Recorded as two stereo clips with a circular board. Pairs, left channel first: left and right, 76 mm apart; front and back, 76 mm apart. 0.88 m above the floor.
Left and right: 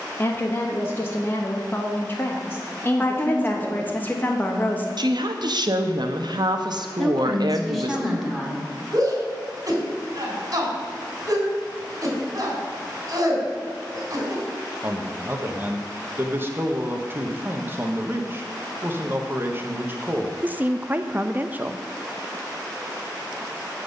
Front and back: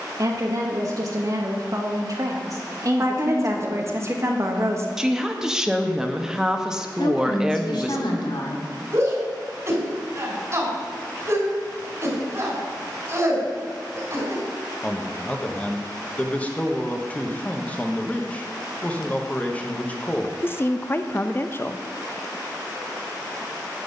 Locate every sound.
0.2 s a woman speaking: 150° left, 1.0 m
3.0 s a woman speaking: 145° left, 1.3 m
5.0 s a woman speaking: 100° right, 0.9 m
7.0 s a woman speaking: straight ahead, 2 m
8.9 s a shout: 130° right, 3.5 m
14.8 s a man speaking: 55° right, 1.0 m
20.4 s a woman speaking: 35° right, 0.5 m